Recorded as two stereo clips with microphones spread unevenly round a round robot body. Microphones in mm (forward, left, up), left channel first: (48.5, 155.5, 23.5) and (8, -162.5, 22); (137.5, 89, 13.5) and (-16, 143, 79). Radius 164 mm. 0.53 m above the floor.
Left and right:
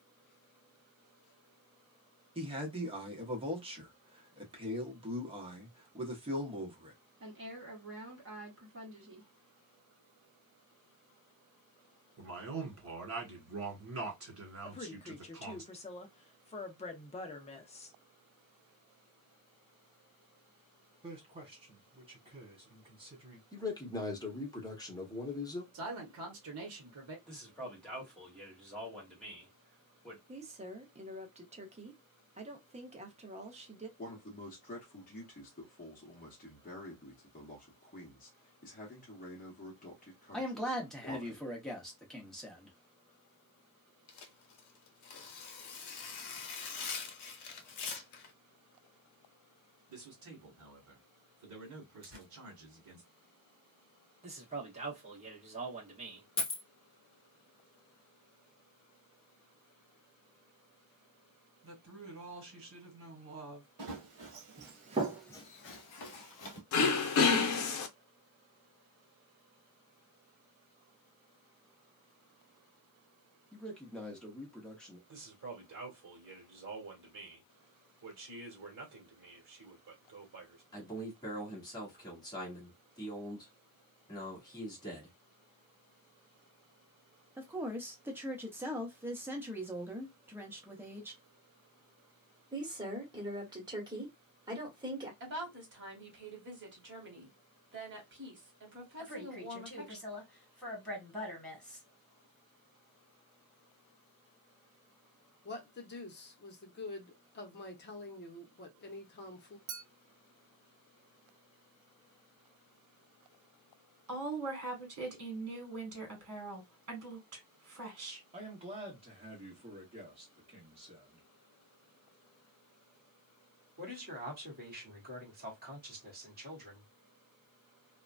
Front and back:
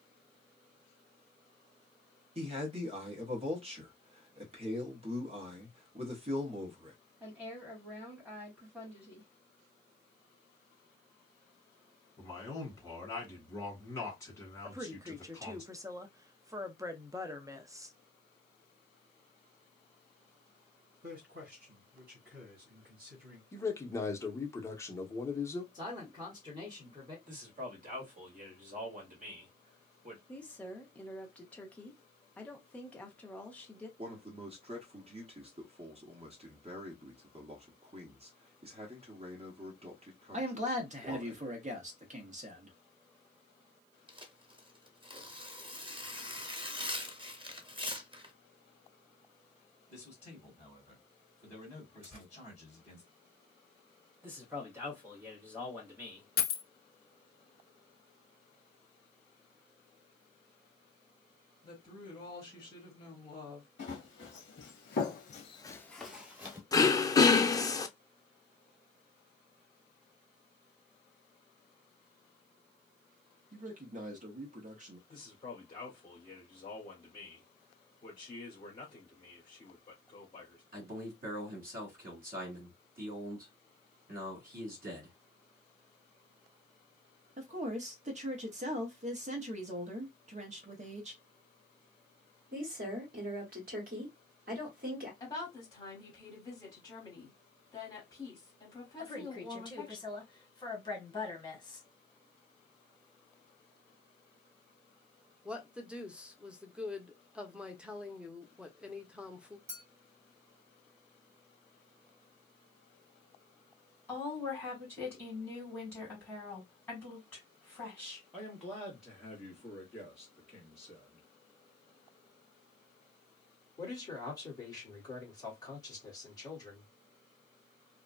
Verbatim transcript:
He had the eye of a vulture, a pale blue eye with a film over it. An air of round-eyed profundity. For my own part, I did wrong not to denounce you to the constable. A pretty creature, too, Priscilla, for a bread-and-butter miss. First question, which occurs in considering... He recognized a reproduction of one of his... Silent consternation prevent... This is probably doubtful, yet it is all one to me. What... Please, sir, interrupted Turkey. I don't think, after all, she did... One of the most dreadful duties that falls almost invariably to the lot of queens is having to reign over adopted countries. I am glad to have you for a guest, the king said. This was tabled, however, for there were no personal charges against... This is probably doubtful, yet it is all one to me. That through it all she should have known love. He recognized a reproduction. This is probably doubtful, yet it is all one to me. What she is were nothing to me if she would but go by herself. I believe Beryl himself killed Simon. The old... No, he is dead. Of course, the church itself is centuries older, drenched with age. Please, sir, interrupted Turkey. I don't think... About this time he paid a visit to Germany, then at peace, and professing a pretty creature, warm too, Priscilla, for a bread-and-butter miss. What the deuce was the good of my telling you what any tomfool... All were habited in new winter apparel, and looked fresh. I am glad to have you for a guest, the king said. What is your observation regarding self-consciousness in children?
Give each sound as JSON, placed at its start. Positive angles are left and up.
{"t": 2.4, "sound": "a man speaking", "azimuth_deg": -145, "distance_m": 0.9}
{"t": 7.2, "sound": "a woman speaking", "azimuth_deg": -90, "distance_m": 1.6}
{"t": 12.2, "sound": "a man speaking", "azimuth_deg": -70, "distance_m": 1.9}
{"t": 14.6, "sound": "a woman speaking", "azimuth_deg": 60, "distance_m": 0.6}
{"t": 21.0, "sound": "a man speaking", "azimuth_deg": -165, "distance_m": 1.6}
{"t": 23.5, "sound": "a man speaking", "azimuth_deg": 10, "distance_m": 0.9}
{"t": 25.7, "sound": "a man speaking", "azimuth_deg": -120, "distance_m": 1.0}
{"t": 27.3, "sound": "a man speaking", "azimuth_deg": 165, "distance_m": 1.4}
{"t": 30.3, "sound": "a woman speaking", "azimuth_deg": -45, "distance_m": 0.7}
{"t": 34.0, "sound": "a man speaking", "azimuth_deg": 100, "distance_m": 1.0}
{"t": 40.3, "sound": "a man speaking", "azimuth_deg": 170, "distance_m": 0.8}
{"t": 44.1, "sound": "tearing paper", "azimuth_deg": 100, "distance_m": 0.8}
{"t": 49.9, "sound": "a man speaking", "azimuth_deg": -85, "distance_m": 1.3}
{"t": 52.0, "sound": "tearing paper", "azimuth_deg": -135, "distance_m": 1.5}
{"t": 54.2, "sound": "a man speaking", "azimuth_deg": -85, "distance_m": 1.1}
{"t": 56.4, "sound": "a dropped coin", "azimuth_deg": 15, "distance_m": 0.8}
{"t": 61.6, "sound": "a woman speaking", "azimuth_deg": -65, "distance_m": 1.7}
{"t": 63.8, "sound": "running footsteps", "azimuth_deg": -60, "distance_m": 1.3}
{"t": 66.7, "sound": "throat clearing", "azimuth_deg": 45, "distance_m": 0.6}
{"t": 73.5, "sound": "a man speaking", "azimuth_deg": 165, "distance_m": 0.7}
{"t": 75.1, "sound": "a man speaking", "azimuth_deg": -60, "distance_m": 1.4}
{"t": 80.7, "sound": "a man speaking", "azimuth_deg": 150, "distance_m": 1.4}
{"t": 87.4, "sound": "a woman speaking", "azimuth_deg": -170, "distance_m": 0.8}
{"t": 92.5, "sound": "a woman speaking", "azimuth_deg": -165, "distance_m": 1.3}
{"t": 95.2, "sound": "a woman speaking", "azimuth_deg": -55, "distance_m": 1.6}
{"t": 99.0, "sound": "a woman speaking", "azimuth_deg": -5, "distance_m": 1.8}
{"t": 105.5, "sound": "a woman speaking", "azimuth_deg": 50, "distance_m": 0.8}
{"t": 109.7, "sound": "a clink", "azimuth_deg": -145, "distance_m": 0.8}
{"t": 114.1, "sound": "a woman speaking", "azimuth_deg": -75, "distance_m": 1.7}
{"t": 118.3, "sound": "a man speaking", "azimuth_deg": -55, "distance_m": 1.2}
{"t": 123.8, "sound": "a man speaking", "azimuth_deg": -50, "distance_m": 1.7}